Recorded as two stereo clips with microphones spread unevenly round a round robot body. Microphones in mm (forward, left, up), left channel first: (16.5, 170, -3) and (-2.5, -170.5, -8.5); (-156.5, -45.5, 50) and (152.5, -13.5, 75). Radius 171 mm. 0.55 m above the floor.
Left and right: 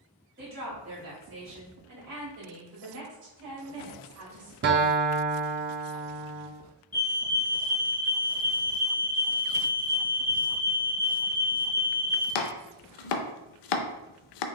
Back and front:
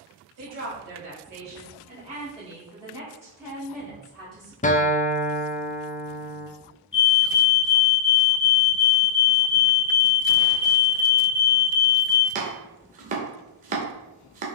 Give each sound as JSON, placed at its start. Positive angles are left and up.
{"t": 0.4, "sound": "a woman speaking", "azimuth_deg": -30, "distance_m": 2.0}
{"t": 4.6, "sound": "a guitar", "azimuth_deg": -130, "distance_m": 0.5}
{"t": 6.9, "sound": "a fire alarm", "azimuth_deg": 165, "distance_m": 1.9}
{"t": 12.3, "sound": "chopping", "azimuth_deg": 70, "distance_m": 0.6}